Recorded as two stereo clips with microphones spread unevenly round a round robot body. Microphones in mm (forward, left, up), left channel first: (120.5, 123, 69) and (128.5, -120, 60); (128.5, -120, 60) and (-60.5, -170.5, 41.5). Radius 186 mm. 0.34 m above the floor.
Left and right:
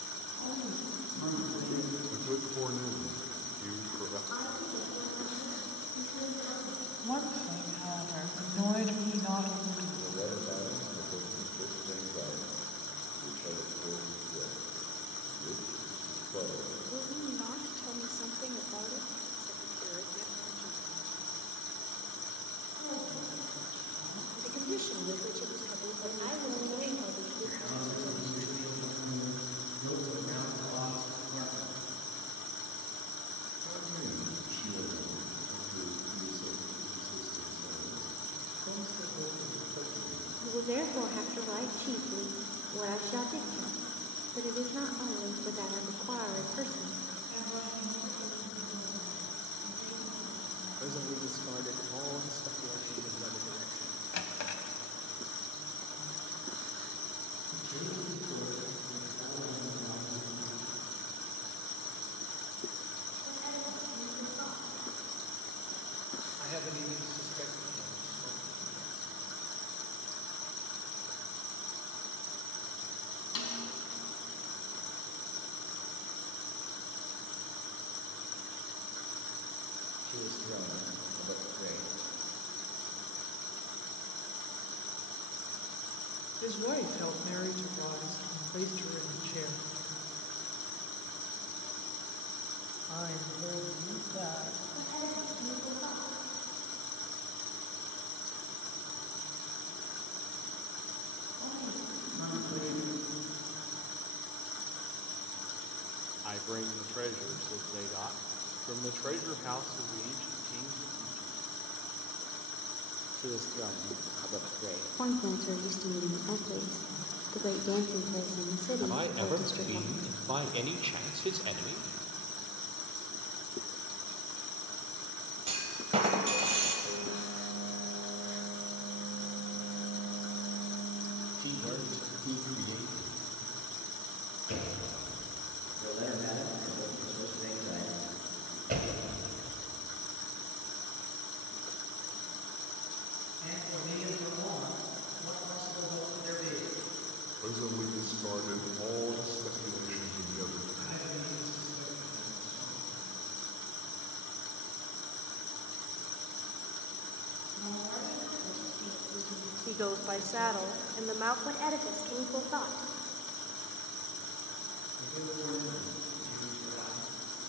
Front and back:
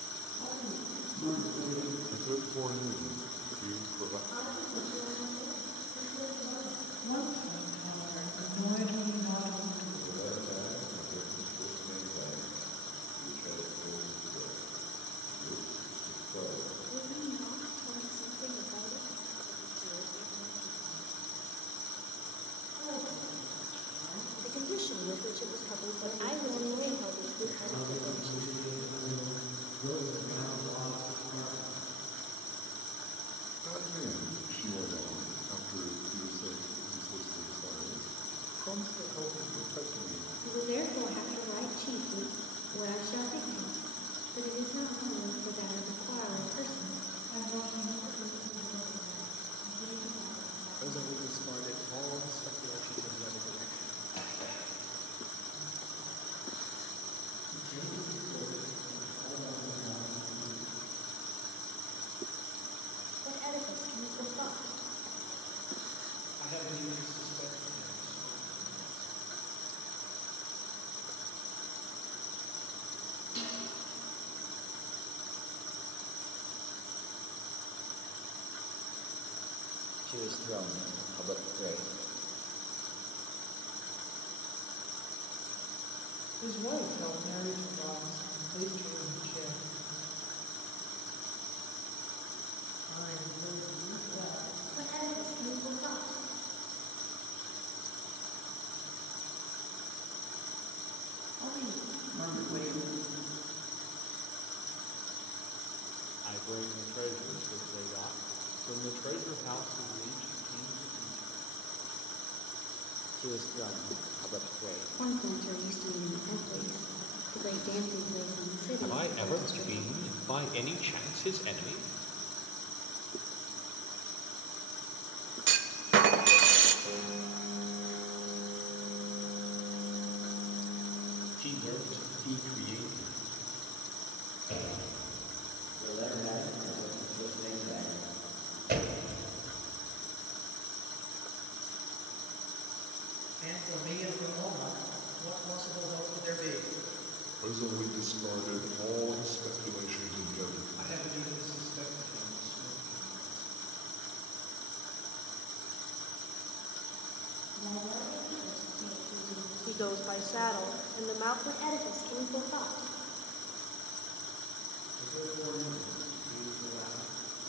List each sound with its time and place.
0.3 s a woman speaking: 80° left, 2.5 m
2.1 s a man speaking: 160° right, 1.1 m
4.3 s a woman speaking: 90° left, 4.5 m
7.0 s a woman speaking: 5° left, 2.5 m
10.0 s a man speaking: 20° left, 1.9 m
16.9 s a woman speaking: 5° right, 1.3 m
22.8 s a woman speaking: 140° left, 2.5 m
24.4 s a woman speaking: 55° right, 1.3 m
26.0 s a woman speaking: 140° right, 1.0 m
27.4 s a man speaking: 60° left, 4 m
33.6 s a man speaking: 65° right, 1.6 m
40.4 s a woman speaking: 10° right, 1.4 m
47.3 s a woman speaking: 85° left, 5 m
50.8 s a man speaking: 40° right, 1.5 m
54.1 s a drawer: 85° left, 1.1 m
57.5 s a man speaking: 30° left, 4.5 m
63.2 s a woman speaking: 125° right, 2.0 m
66.4 s a man speaking: 10° right, 2 m
73.3 s a snare drum: 75° left, 3.5 m
80.1 s a man speaking: 110° right, 1.4 m
86.4 s a woman speaking: 75° left, 1.2 m
92.9 s a man speaking: 5° left, 2 m
94.8 s a woman speaking: 165° left, 2.5 m
101.4 s a woman speaking: 140° right, 2.5 m
106.2 s a man speaking: 10° right, 1.0 m
113.2 s a man speaking: 40° right, 0.9 m
115.0 s a woman speaking: 25° left, 1.2 m
118.8 s a man speaking: 35° right, 1.0 m
125.5 s a clunk: 155° right, 0.6 m
126.8 s a piano: 140° right, 1.6 m
131.4 s a man speaking: 15° right, 2 m
134.5 s a door slam: 60° left, 5 m
135.8 s a man speaking: 50° left, 5 m
138.7 s a door slam: 140° right, 1.5 m
143.4 s a man speaking: 135° right, 4 m
147.4 s a man speaking: 165° right, 1.7 m
150.8 s a man speaking: 125° right, 2.5 m
157.6 s a woman speaking: 80° left, 5 m
159.7 s a woman speaking: 35° right, 0.8 m
161.4 s a woman speaking: 15° right, 1.6 m
165.0 s a man speaking: 50° left, 7 m